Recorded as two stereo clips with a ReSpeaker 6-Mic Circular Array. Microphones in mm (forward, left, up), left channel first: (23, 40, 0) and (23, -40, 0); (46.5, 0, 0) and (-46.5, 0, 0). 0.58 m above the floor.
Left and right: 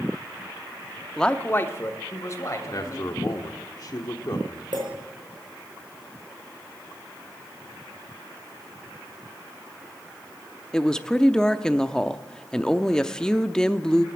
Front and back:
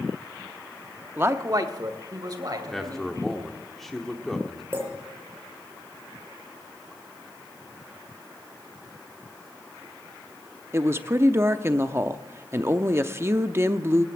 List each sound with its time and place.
1.2 s a man speaking: 165° left, 0.7 m; by 3.1 s 140° left, 3.5 m
2.7 s a man speaking: 85° left, 1.2 m
4.7 s a clink: 115° right, 7.5 m
10.7 s a woman speaking: 160° left, 0.6 m